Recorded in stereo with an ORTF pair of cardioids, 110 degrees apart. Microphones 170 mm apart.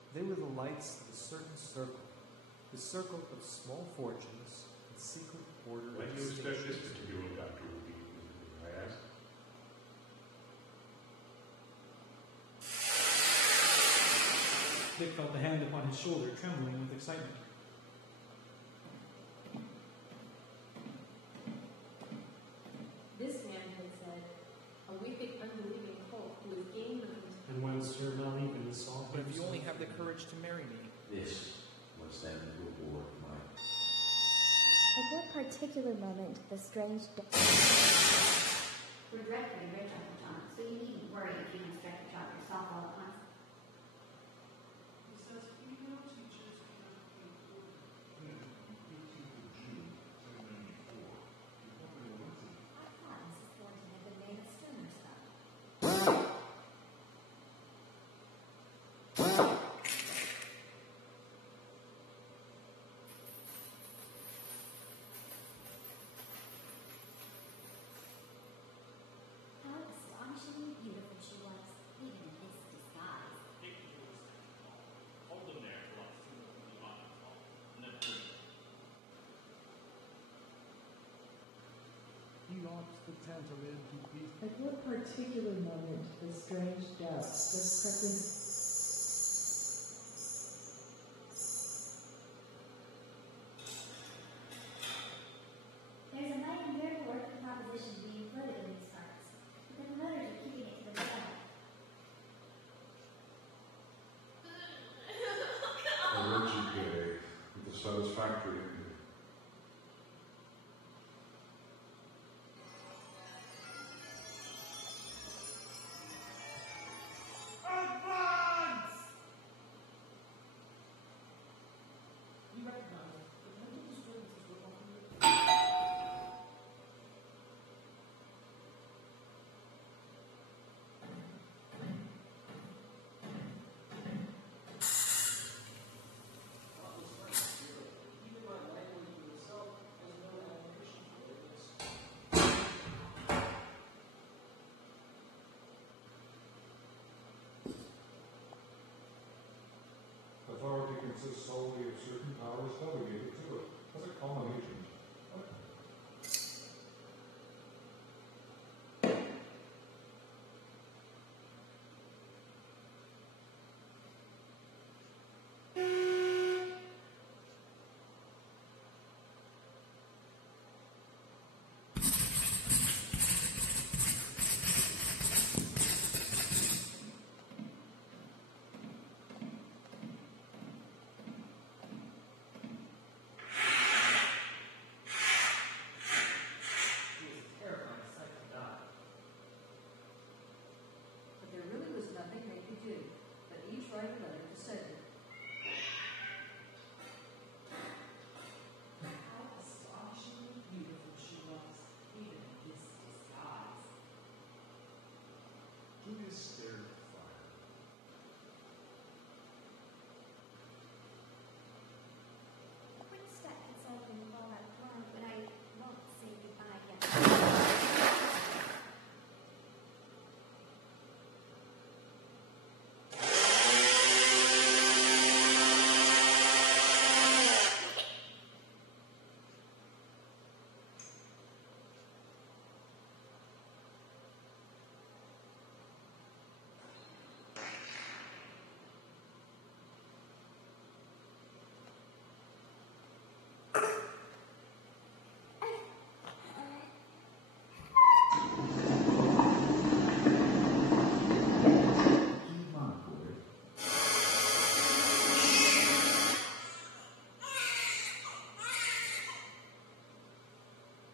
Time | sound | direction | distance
0.1 | a man speaking | 20° right | 0.8 m
5.9 | a man speaking | 5° right | 3 m
12.6 | frying | 65° right | 2 m
15.0 | a man speaking | 60° left | 0.7 m
18.9 | a rattle | 45° right | 1.1 m
23.1 | a woman speaking | 25° left | 1.9 m
27.5 | a man speaking | 50° right | 1.5 m
29.1 | a man speaking | 45° right | 0.5 m
31.1 | a man speaking | 10° left | 2.5 m
33.6 | a violin | 25° right | 1.2 m
35.0 | a woman speaking | 20° right | 0.5 m
37.3 | breaking glass | 55° left | 1.3 m
39.1 | a woman speaking | 45° right | 2 m
45.1 | a woman speaking | 50° right | 3.5 m
48.1 | a man speaking | 50° right | 2 m
52.8 | a woman speaking | 40° right | 2 m
55.8 | a drill | 20° left | 0.5 m
59.8 | crushing | 65° left | 0.7 m
63.1 | keys jangling | 10° right | 1.2 m
69.6 | a woman speaking | 35° left | 0.8 m
73.6 | a man speaking | 40° left | 1.6 m
78.0 | dishes clattering | 45° right | 1.0 m
82.5 | a man speaking | 5° left | 0.5 m
84.4 | a woman speaking | 35° left | 1.0 m
87.2 | a rattle | 10° right | 2.5 m
93.6 | a dropped coin | 45° left | 2 m
96.1 | a woman speaking | 25° right | 1.9 m
101.0 | a clap | 5° right | 1.0 m
104.4 | crying | 5° right | 1.9 m
106.1 | a man speaking | 25° right | 2.5 m
112.6 | a chime | 25° left | 1.7 m
117.6 | a shout | 10° left | 1.3 m
122.5 | a man speaking | 35° right | 1.4 m
125.1 | a doorbell | 60° right | 0.8 m
131.0 | a rattle | 25° right | 3 m
134.8 | a hiss | 70° left | 0.8 m
136.8 | a man speaking | 20° right | 3.5 m
141.8 | a door slam | 25° right | 2.5 m
147.7 | writing | 15° right | 1.0 m
150.5 | a man speaking | 60° right | 1.6 m
155.5 | scissors | 45° right | 0.7 m
159.0 | hammering | 60° left | 1.3 m
165.8 | an alarm | 65° right | 3 m
172.0 | writing | 10° left | 0.6 m
176.9 | a rattle | 70° right | 1.1 m
183.4 | tearing paper | 60° right | 3 m
187.2 | a man speaking | 30° right | 2.5 m
191.4 | a woman speaking | 15° left | 2.5 m
195.3 | a cat meowing | 20° left | 1.9 m
196.8 | a squeak | 25° right | 2 m
199.2 | a woman speaking | 55° right | 3 m
206.0 | a man speaking | 40° right | 1.8 m
213.0 | a woman speaking | 65° left | 1.1 m
214.7 | a woman speaking | 55° right | 1.2 m
217.0 | a splash | 60° right | 0.5 m
223.1 | a blender | 35° right | 0.7 m
227.8 | laughter | 15° right | 0.8 m
231.0 | a clink | 35° left | 2.5 m
236.8 | a bird | 15° left | 1.2 m
243.7 | a baby crying | 50° left | 0.5 m
248.3 | boiling | 20° left | 1.4 m
252.3 | a man speaking | 50° left | 1.7 m
253.8 | a drill | 40° left | 1.4 m
255.3 | a baby crying | 65° left | 0.9 m